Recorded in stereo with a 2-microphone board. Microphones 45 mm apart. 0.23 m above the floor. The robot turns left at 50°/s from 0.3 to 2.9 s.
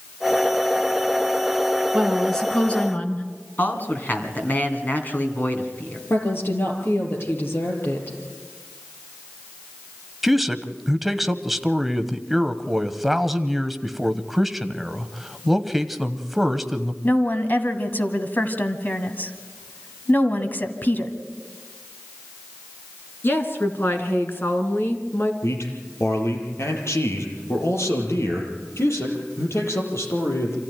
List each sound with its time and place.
1.9 s a woman speaking: 170° right, 3 m; by 3.3 s 140° left, 3 m
3.6 s a man speaking: 45° left (ahead or behind), 2.5 m
6.1 s a woman speaking: 55° left (ahead or behind), 6 m
10.2 s a man speaking: 5° right (ahead or behind), 1.0 m
17.0 s a woman speaking: 40° left (ahead or behind), 1.5 m
23.2 s a woman speaking: 50° left (ahead or behind), 2.5 m
25.4 s a man speaking: 75° left (ahead or behind), 5 m
28.8 s a man speaking: 75° left (ahead or behind), 6 m